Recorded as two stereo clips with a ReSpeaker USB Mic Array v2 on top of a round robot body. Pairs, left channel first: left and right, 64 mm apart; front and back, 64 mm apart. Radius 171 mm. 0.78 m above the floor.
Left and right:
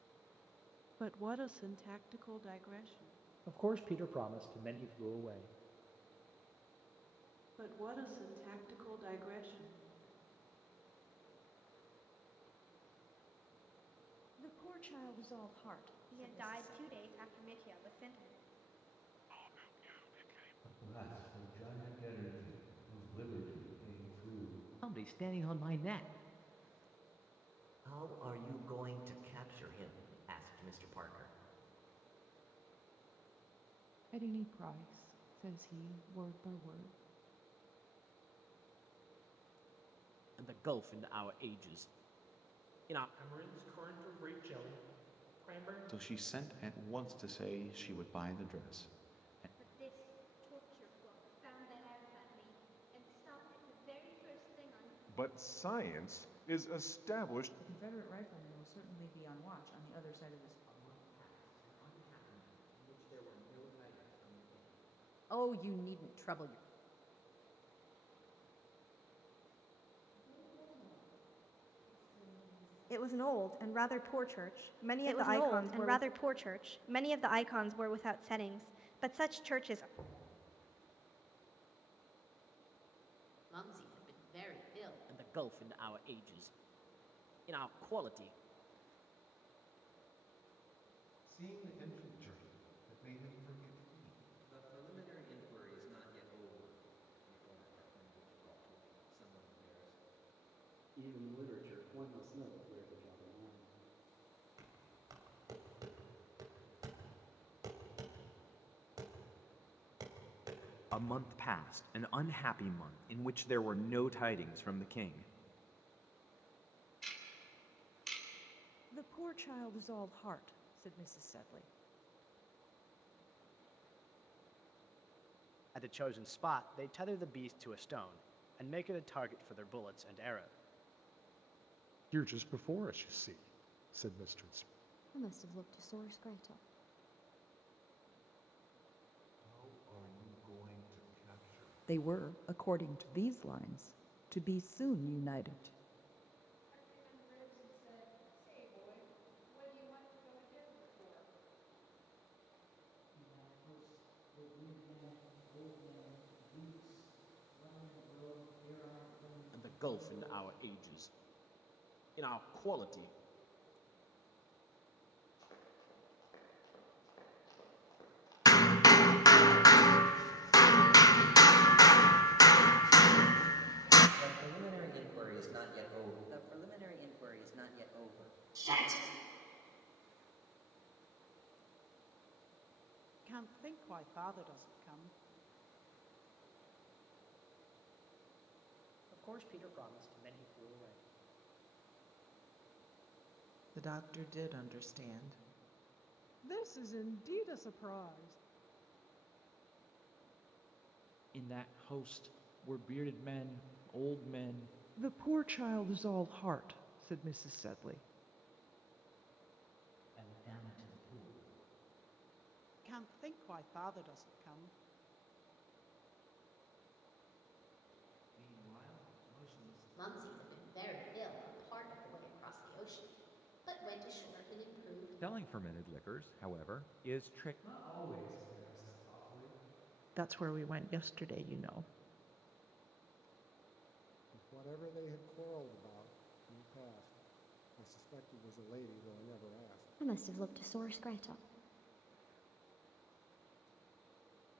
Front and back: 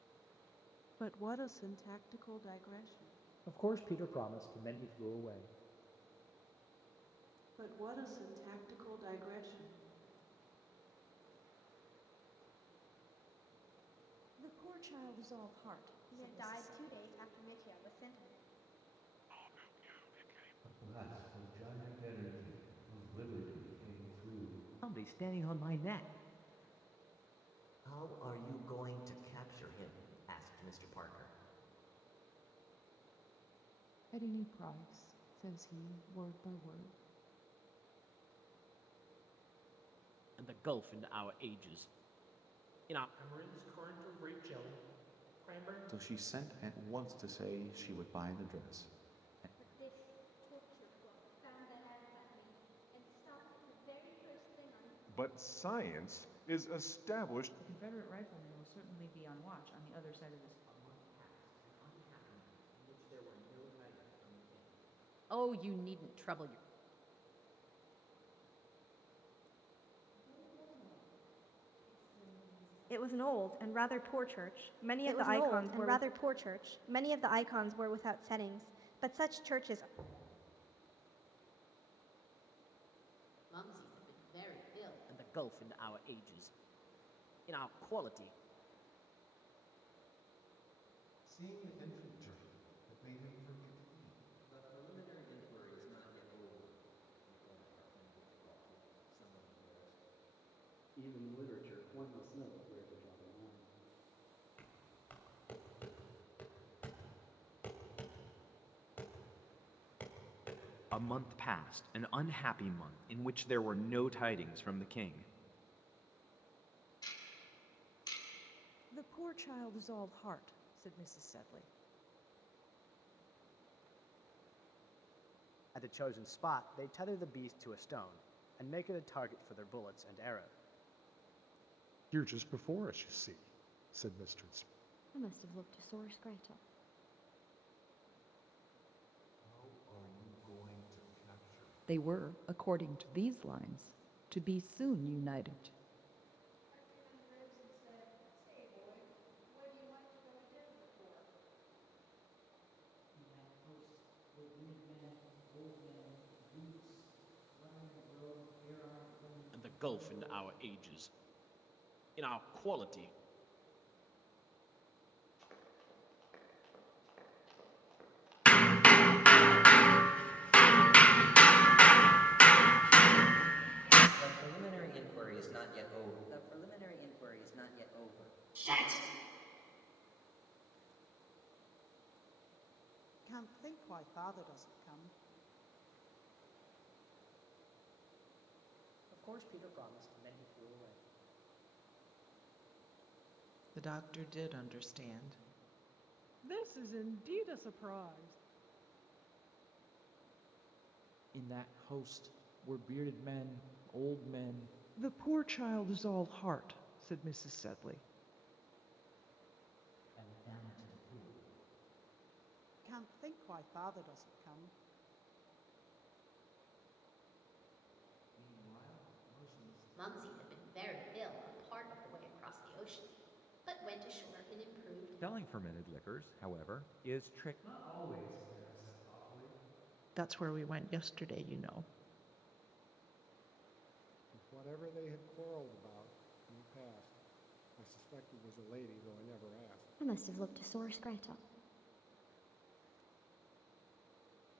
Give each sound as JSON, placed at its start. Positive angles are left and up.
{"t": 1.0, "sound": "a woman speaking", "azimuth_deg": -40, "distance_m": 0.5}
{"t": 3.5, "sound": "a man speaking", "azimuth_deg": -20, "distance_m": 1.0}
{"t": 7.6, "sound": "a woman speaking", "azimuth_deg": -155, "distance_m": 3.5}
{"t": 14.4, "sound": "a woman speaking", "azimuth_deg": 160, "distance_m": 1.8}
{"t": 16.1, "sound": "a woman speaking", "azimuth_deg": -25, "distance_m": 2.0}
{"t": 19.3, "sound": "whispering", "azimuth_deg": -135, "distance_m": 0.9}
{"t": 20.6, "sound": "a man speaking", "azimuth_deg": 140, "distance_m": 4.0}
{"t": 24.8, "sound": "a man speaking", "azimuth_deg": 25, "distance_m": 1.1}
{"t": 27.9, "sound": "a man speaking", "azimuth_deg": -35, "distance_m": 3.5}
{"t": 34.1, "sound": "a woman speaking", "azimuth_deg": -30, "distance_m": 0.9}
{"t": 40.4, "sound": "a man speaking", "azimuth_deg": -120, "distance_m": 0.7}
{"t": 43.2, "sound": "a man speaking", "azimuth_deg": -140, "distance_m": 3.5}
{"t": 45.9, "sound": "a man speaking", "azimuth_deg": 170, "distance_m": 1.6}
{"t": 49.6, "sound": "a woman speaking", "azimuth_deg": 0, "distance_m": 10.0}
{"t": 55.1, "sound": "a man speaking", "azimuth_deg": 45, "distance_m": 0.9}
{"t": 57.6, "sound": "a woman speaking", "azimuth_deg": 60, "distance_m": 1.7}
{"t": 60.7, "sound": "a man speaking", "azimuth_deg": 135, "distance_m": 3.5}
{"t": 65.3, "sound": "a woman speaking", "azimuth_deg": 115, "distance_m": 1.0}
{"t": 70.1, "sound": "a woman speaking", "azimuth_deg": 75, "distance_m": 7.5}
{"t": 72.9, "sound": "a woman speaking", "azimuth_deg": 55, "distance_m": 1.1}
{"t": 75.1, "sound": "a woman speaking", "azimuth_deg": -170, "distance_m": 0.7}
{"t": 80.0, "sound": "knocking", "azimuth_deg": 135, "distance_m": 3.0}
{"t": 83.5, "sound": "a woman speaking", "azimuth_deg": 0, "distance_m": 3.0}
{"t": 85.1, "sound": "a man speaking", "azimuth_deg": -40, "distance_m": 0.7}
{"t": 91.3, "sound": "a man speaking", "azimuth_deg": 30, "distance_m": 5.5}
{"t": 94.5, "sound": "a man speaking", "azimuth_deg": -5, "distance_m": 8.5}
{"t": 101.0, "sound": "a man speaking", "azimuth_deg": -50, "distance_m": 3.0}
{"t": 104.6, "sound": "knocking", "azimuth_deg": -65, "distance_m": 3.0}
{"t": 110.9, "sound": "a man speaking", "azimuth_deg": 60, "distance_m": 0.9}
{"t": 117.0, "sound": "ticking", "azimuth_deg": 5, "distance_m": 4.0}
{"t": 118.9, "sound": "a woman speaking", "azimuth_deg": 40, "distance_m": 0.7}
{"t": 125.8, "sound": "a man speaking", "azimuth_deg": 5, "distance_m": 0.6}
{"t": 132.1, "sound": "a man speaking", "azimuth_deg": -135, "distance_m": 0.6}
{"t": 135.1, "sound": "a woman speaking", "azimuth_deg": 65, "distance_m": 0.8}
{"t": 139.4, "sound": "a man speaking", "azimuth_deg": -35, "distance_m": 4.5}
{"t": 141.9, "sound": "a woman speaking", "azimuth_deg": 120, "distance_m": 0.6}
{"t": 146.7, "sound": "a woman speaking", "azimuth_deg": 150, "distance_m": 7.5}
{"t": 153.1, "sound": "a man speaking", "azimuth_deg": 85, "distance_m": 9.0}
{"t": 159.5, "sound": "a man speaking", "azimuth_deg": 90, "distance_m": 1.0}
{"t": 165.4, "sound": "running footsteps", "azimuth_deg": 85, "distance_m": 8.5}
{"t": 168.4, "sound": "hammering", "azimuth_deg": 70, "distance_m": 0.7}
{"t": 174.2, "sound": "a man speaking", "azimuth_deg": -80, "distance_m": 5.0}
{"t": 176.3, "sound": "a man speaking", "azimuth_deg": -45, "distance_m": 2.5}
{"t": 178.6, "sound": "a shout", "azimuth_deg": -120, "distance_m": 8.0}
{"t": 183.3, "sound": "a woman speaking", "azimuth_deg": -30, "distance_m": 1.1}
{"t": 189.1, "sound": "a man speaking", "azimuth_deg": -165, "distance_m": 1.9}
{"t": 193.8, "sound": "a woman speaking", "azimuth_deg": -105, "distance_m": 1.3}
{"t": 196.4, "sound": "a woman speaking", "azimuth_deg": 120, "distance_m": 0.7}
{"t": 201.3, "sound": "a man speaking", "azimuth_deg": 165, "distance_m": 0.9}
{"t": 205.0, "sound": "a woman speaking", "azimuth_deg": -55, "distance_m": 0.7}
{"t": 210.1, "sound": "a man speaking", "azimuth_deg": 20, "distance_m": 6.5}
{"t": 212.8, "sound": "a woman speaking", "azimuth_deg": 180, "distance_m": 1.0}
{"t": 218.4, "sound": "a man speaking", "azimuth_deg": -5, "distance_m": 8.0}
{"t": 220.0, "sound": "a woman speaking", "azimuth_deg": 105, "distance_m": 4.5}
{"t": 225.2, "sound": "a man speaking", "azimuth_deg": 45, "distance_m": 0.6}
{"t": 227.6, "sound": "a man speaking", "azimuth_deg": 65, "distance_m": 9.5}
{"t": 230.2, "sound": "a woman speaking", "azimuth_deg": -110, "distance_m": 0.9}
{"t": 234.3, "sound": "a man speaking", "azimuth_deg": 75, "distance_m": 1.0}
{"t": 240.0, "sound": "a woman speaking", "azimuth_deg": 45, "distance_m": 1.2}